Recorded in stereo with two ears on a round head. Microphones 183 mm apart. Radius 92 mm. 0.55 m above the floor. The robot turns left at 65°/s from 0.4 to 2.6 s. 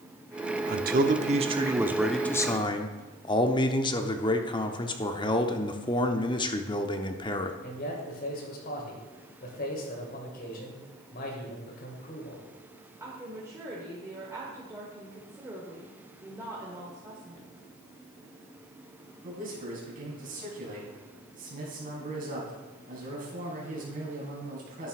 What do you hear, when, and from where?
0.7 s a man speaking: 90° right, 0.9 m; by 7.5 s 145° left, 0.9 m
7.6 s a man speaking: 45° left (ahead or behind), 3 m
13.0 s a woman speaking: 15° right (ahead or behind), 1.7 m
19.2 s a man speaking: 45° right (ahead or behind), 4.5 m